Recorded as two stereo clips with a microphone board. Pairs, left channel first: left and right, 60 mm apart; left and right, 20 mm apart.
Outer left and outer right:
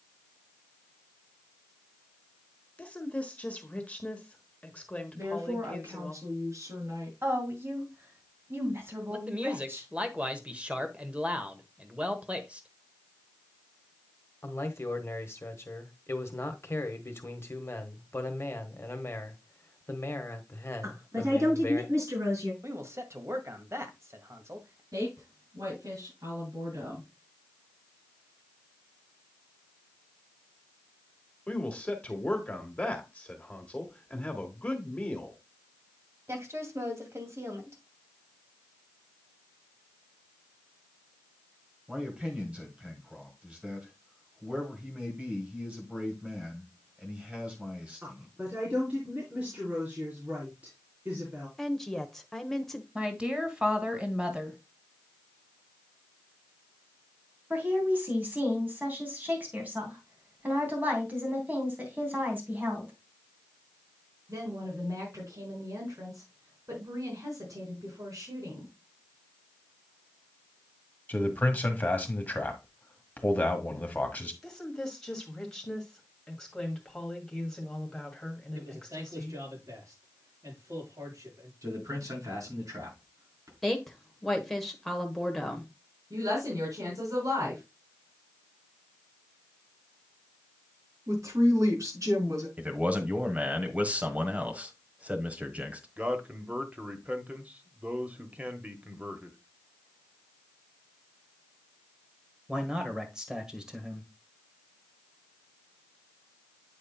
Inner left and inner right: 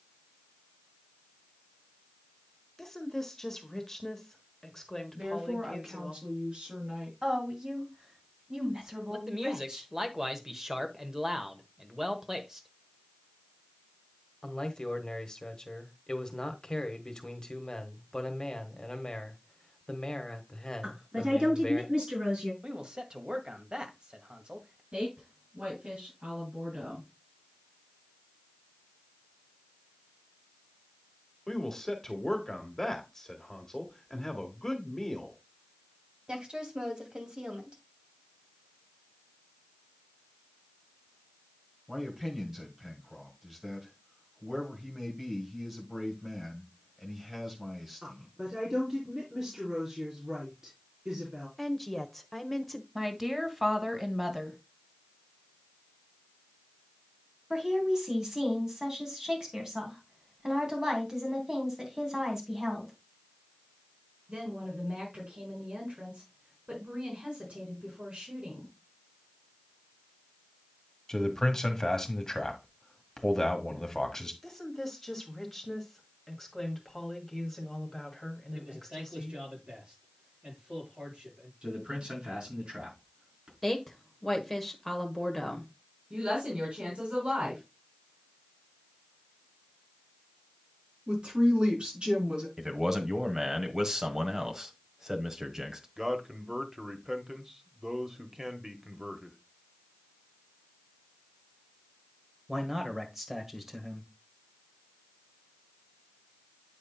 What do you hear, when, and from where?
2.8 s a woman speaking: 20° left (ahead or behind), 1.3 m
5.2 s a woman speaking: 55° right (ahead or behind), 4 m
7.2 s a woman speaking: 40° right (ahead or behind), 2.5 m
9.1 s a man speaking: 20° right (ahead or behind), 1.1 m
14.4 s a man speaking: 40° left (ahead or behind), 1.3 m
20.8 s a woman speaking: 50° right (ahead or behind), 5 m
22.6 s a man speaking: 50° right (ahead or behind), 1.5 m
24.9 s a woman speaking: 70° right (ahead or behind), 5.5 m
31.5 s a man speaking: 20° left (ahead or behind), 1.7 m
36.3 s a woman speaking: 50° right (ahead or behind), 2.5 m
41.9 s a man speaking: 20° right (ahead or behind), 2 m
48.0 s a woman speaking: 30° right (ahead or behind), 3.5 m
51.6 s a woman speaking: 5° left (ahead or behind), 0.9 m
53.0 s a woman speaking: 15° right (ahead or behind), 1.6 m
57.5 s a woman speaking: 25° right (ahead or behind), 3 m
64.3 s a woman speaking: 65° right (ahead or behind), 4 m
71.1 s a man speaking: 25° left (ahead or behind), 1.5 m
74.4 s a woman speaking: 10° left (ahead or behind), 2 m
78.5 s a man speaking: 65° right (ahead or behind), 7 m
81.6 s a man speaking: 60° right (ahead or behind), 4.5 m
83.6 s a woman speaking: 5° left (ahead or behind), 1.1 m
86.1 s a woman speaking: 65° right (ahead or behind), 3.5 m
91.1 s a woman speaking: 60° right (ahead or behind), 4 m
92.6 s a man speaking: 25° right (ahead or behind), 1.3 m
96.0 s a man speaking: 25° right (ahead or behind), 1.2 m
102.5 s a man speaking: 10° right (ahead or behind), 1.8 m